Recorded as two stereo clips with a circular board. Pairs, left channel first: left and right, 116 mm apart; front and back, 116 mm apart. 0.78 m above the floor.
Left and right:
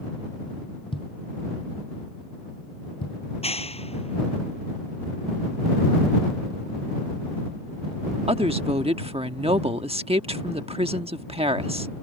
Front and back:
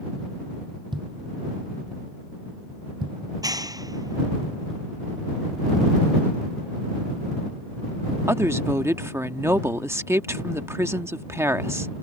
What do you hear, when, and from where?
0.9 s a thud: 130° left
3.3 s a clap: 120° left
8.3 s a woman speaking: 115° right